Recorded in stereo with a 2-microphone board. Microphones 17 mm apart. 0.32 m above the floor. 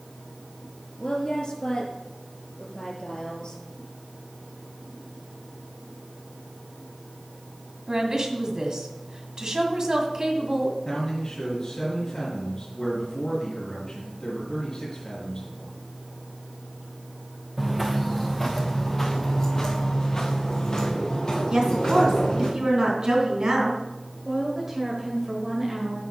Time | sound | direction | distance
1.0 | a woman speaking | 50° left (ahead or behind) | 4.5 m
7.9 | a woman speaking | 45° right (ahead or behind) | 1.9 m
10.8 | a man speaking | 40° left (ahead or behind) | 3.5 m
17.6 | footsteps | 10° right (ahead or behind) | 1.2 m
21.5 | a woman speaking | 55° right (ahead or behind) | 3.5 m
24.2 | a woman speaking | 20° right (ahead or behind) | 1.6 m